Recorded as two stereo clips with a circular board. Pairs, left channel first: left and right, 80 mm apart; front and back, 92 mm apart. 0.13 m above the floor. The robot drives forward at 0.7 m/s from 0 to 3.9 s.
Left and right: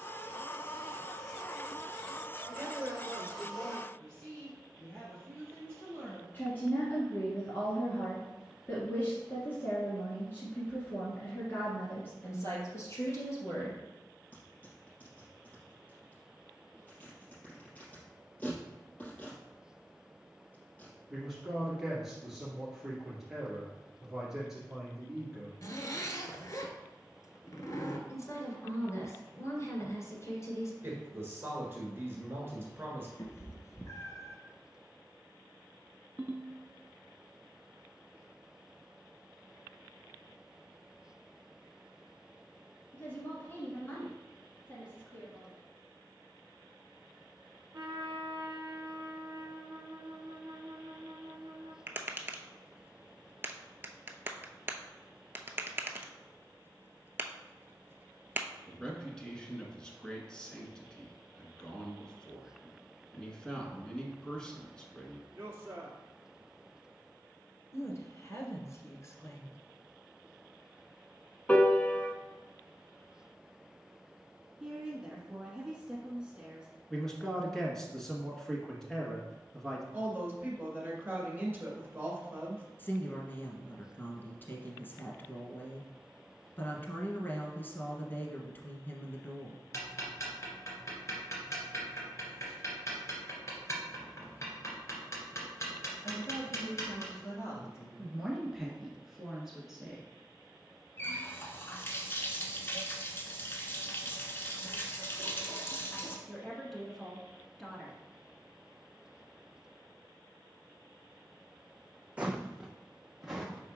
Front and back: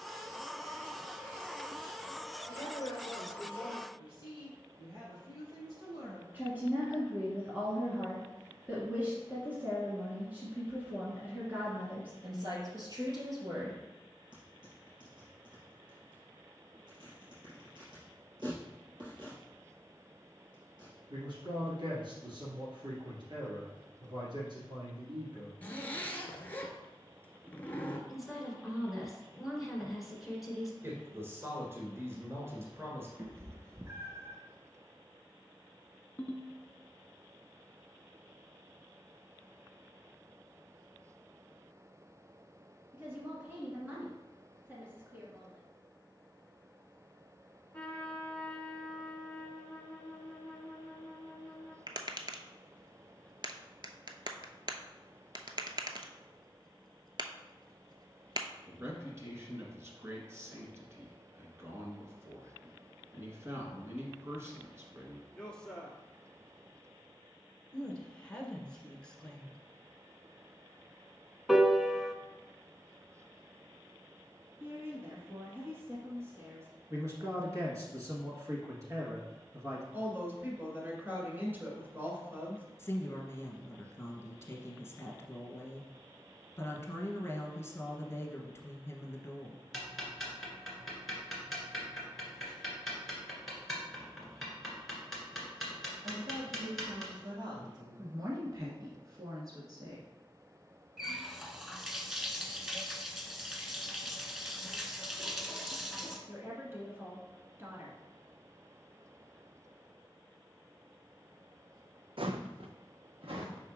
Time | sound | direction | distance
2.5 | a woman speaking | 15° right | 2 m
4.0 | a woman speaking | 160° left | 3 m
6.3 | a woman speaking | 125° left | 1.6 m
12.2 | a woman speaking | 140° left | 2.5 m
14.3 | tearing paper | 160° left | 3 m
21.1 | a man speaking | 170° right | 2 m
25.6 | a zipper | 65° left | 0.9 m
28.1 | a woman speaking | 95° left | 2 m
30.8 | a man speaking | 130° right | 1.5 m
33.2 | a cat meowing | 130° left | 1.2 m
36.2 | a ringtone | 50° right | 0.6 m
42.9 | a woman speaking | 135° left | 2.0 m
47.7 | a trumpet | 70° right | 1.1 m
51.9 | tapping | 150° right | 0.6 m
58.7 | a man speaking | 160° left | 1.4 m
65.3 | a man speaking | 60° right | 1.1 m
67.7 | a woman speaking | 75° left | 1.3 m
71.5 | a piano | 95° left | 0.6 m
74.6 | a woman speaking | 155° right | 1.1 m
76.9 | a man speaking | 170° left | 1.6 m
79.9 | a woman speaking | 130° right | 1.6 m
82.8 | a woman speaking | 45° left | 1.3 m
89.7 | ticking | 85° left | 1.8 m
96.0 | a woman speaking | 140° left | 3 m
98.0 | a woman speaking | 170° right | 1.4 m
101.0 | a running tap | 100° left | 0.9 m
106.3 | a woman speaking | straight behind | 1.6 m
112.2 | footsteps | 160° right | 0.5 m